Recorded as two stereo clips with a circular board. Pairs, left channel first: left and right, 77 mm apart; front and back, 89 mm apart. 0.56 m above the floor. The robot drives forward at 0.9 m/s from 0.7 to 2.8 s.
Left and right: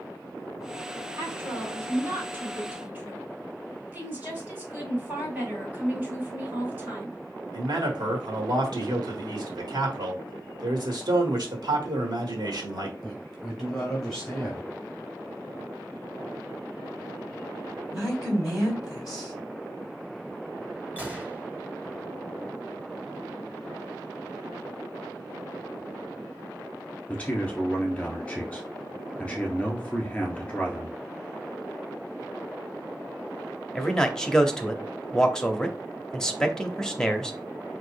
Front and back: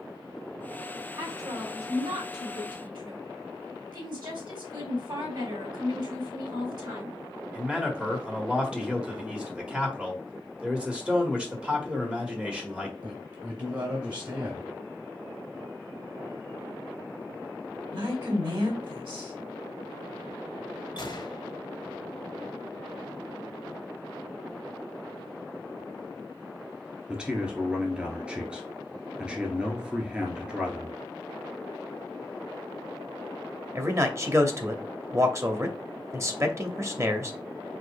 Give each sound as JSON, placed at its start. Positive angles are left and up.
{"t": 1.2, "sound": "a woman speaking", "azimuth_deg": -135, "distance_m": 2.0}
{"t": 7.5, "sound": "a man speaking", "azimuth_deg": -105, "distance_m": 1.5}
{"t": 13.0, "sound": "a man speaking", "azimuth_deg": 170, "distance_m": 0.9}
{"t": 17.9, "sound": "a woman speaking", "azimuth_deg": -165, "distance_m": 2.5}
{"t": 21.0, "sound": "a gunshot", "azimuth_deg": -25, "distance_m": 1.4}
{"t": 27.1, "sound": "a man speaking", "azimuth_deg": 125, "distance_m": 1.3}
{"t": 33.8, "sound": "a man speaking", "azimuth_deg": 165, "distance_m": 0.7}